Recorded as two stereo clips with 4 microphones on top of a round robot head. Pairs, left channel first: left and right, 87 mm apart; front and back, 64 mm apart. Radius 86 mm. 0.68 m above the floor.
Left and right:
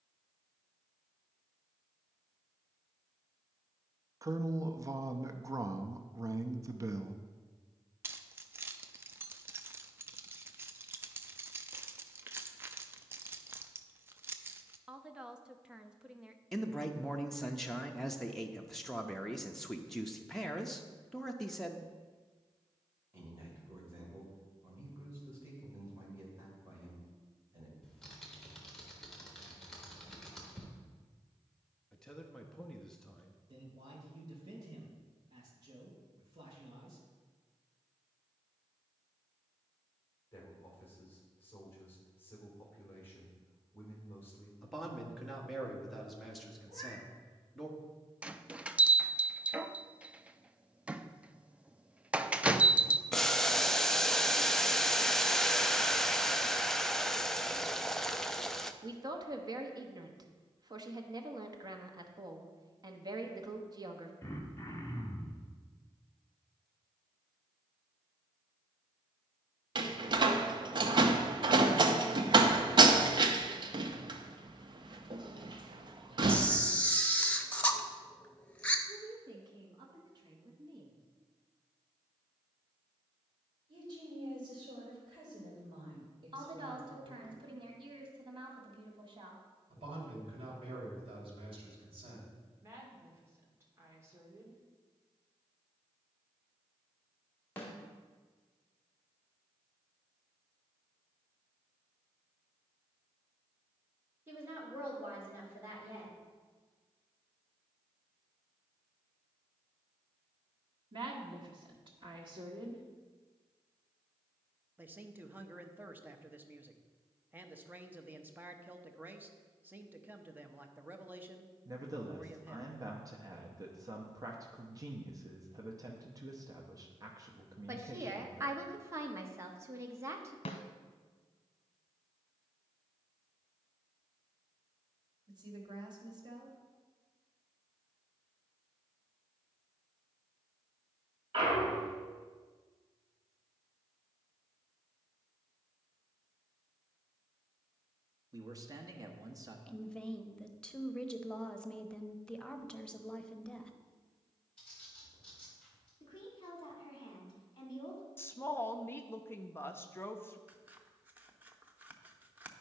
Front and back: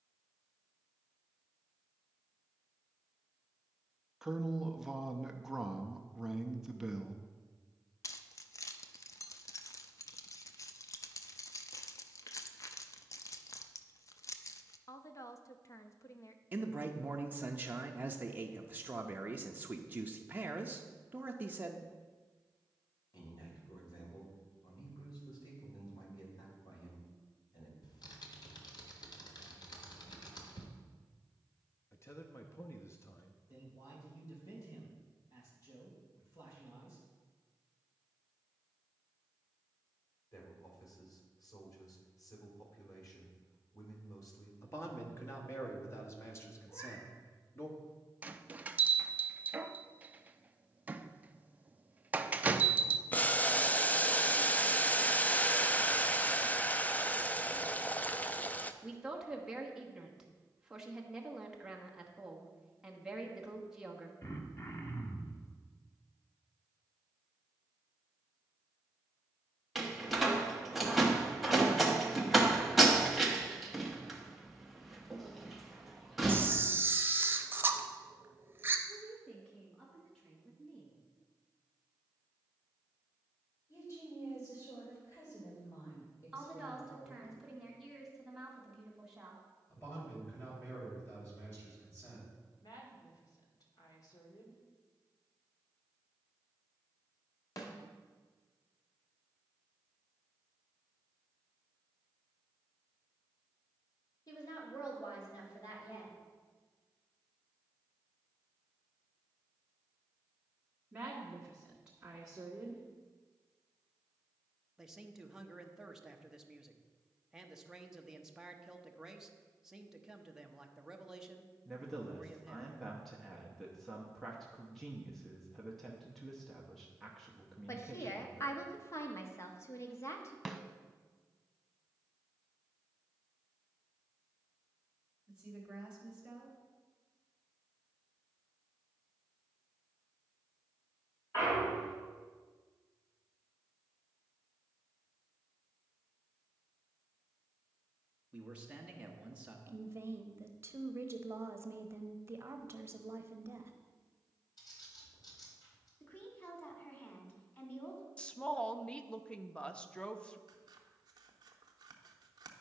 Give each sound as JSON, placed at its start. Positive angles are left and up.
{"t": 4.2, "sound": "a man speaking", "azimuth_deg": -105, "distance_m": 0.6}
{"t": 8.0, "sound": "keys jangling", "azimuth_deg": -30, "distance_m": 0.5}
{"t": 14.9, "sound": "a woman speaking", "azimuth_deg": -10, "distance_m": 0.7}
{"t": 16.5, "sound": "a man speaking", "azimuth_deg": 170, "distance_m": 0.7}
{"t": 23.1, "sound": "a man speaking", "azimuth_deg": -25, "distance_m": 2.5}
{"t": 27.8, "sound": "typing on a keyboard", "azimuth_deg": 5, "distance_m": 1.2}
{"t": 31.9, "sound": "a man speaking", "azimuth_deg": 10, "distance_m": 0.7}
{"t": 33.5, "sound": "a man speaking", "azimuth_deg": -40, "distance_m": 2.5}
{"t": 40.3, "sound": "a man speaking", "azimuth_deg": 25, "distance_m": 2.5}
{"t": 44.6, "sound": "a man speaking", "azimuth_deg": 0, "distance_m": 1.5}
{"t": 46.7, "sound": "a cat meowing", "azimuth_deg": -60, "distance_m": 3.0}
{"t": 48.2, "sound": "a bell", "azimuth_deg": -150, "distance_m": 0.5}
{"t": 53.1, "sound": "boiling", "azimuth_deg": 15, "distance_m": 0.5}
{"t": 58.8, "sound": "a woman speaking", "azimuth_deg": -105, "distance_m": 1.1}
{"t": 64.2, "sound": "throat clearing", "azimuth_deg": 35, "distance_m": 1.1}
{"t": 69.8, "sound": "a door slam", "azimuth_deg": -95, "distance_m": 0.8}
{"t": 76.3, "sound": "a camera shutter", "azimuth_deg": 155, "distance_m": 1.0}
{"t": 78.9, "sound": "a woman speaking", "azimuth_deg": -80, "distance_m": 1.5}
{"t": 83.7, "sound": "a woman speaking", "azimuth_deg": -50, "distance_m": 3.5}
{"t": 86.3, "sound": "a woman speaking", "azimuth_deg": -100, "distance_m": 2.0}
{"t": 89.7, "sound": "a man speaking", "azimuth_deg": -65, "distance_m": 3.0}
{"t": 92.6, "sound": "a woman speaking", "azimuth_deg": -30, "distance_m": 1.8}
{"t": 97.6, "sound": "a snare drum", "azimuth_deg": 20, "distance_m": 1.6}
{"t": 104.3, "sound": "a woman speaking", "azimuth_deg": -25, "distance_m": 2.5}
{"t": 110.9, "sound": "a woman speaking", "azimuth_deg": -105, "distance_m": 1.4}
{"t": 114.8, "sound": "a man speaking", "azimuth_deg": -115, "distance_m": 0.8}
{"t": 121.7, "sound": "a man speaking", "azimuth_deg": -90, "distance_m": 0.9}
{"t": 127.7, "sound": "a woman speaking", "azimuth_deg": -35, "distance_m": 1.0}
{"t": 130.4, "sound": "a snare drum", "azimuth_deg": 85, "distance_m": 0.9}
{"t": 135.3, "sound": "a woman speaking", "azimuth_deg": -110, "distance_m": 1.8}
{"t": 141.3, "sound": "a clunk", "azimuth_deg": -55, "distance_m": 2.0}
{"t": 148.3, "sound": "a man speaking", "azimuth_deg": -120, "distance_m": 1.2}
{"t": 149.7, "sound": "a woman speaking", "azimuth_deg": 165, "distance_m": 1.0}
{"t": 154.6, "sound": "a bird", "azimuth_deg": 10, "distance_m": 2.5}
{"t": 156.0, "sound": "a woman speaking", "azimuth_deg": 45, "distance_m": 2.5}
{"t": 158.2, "sound": "a woman speaking", "azimuth_deg": 60, "distance_m": 0.7}
{"t": 160.5, "sound": "scissors", "azimuth_deg": -160, "distance_m": 0.7}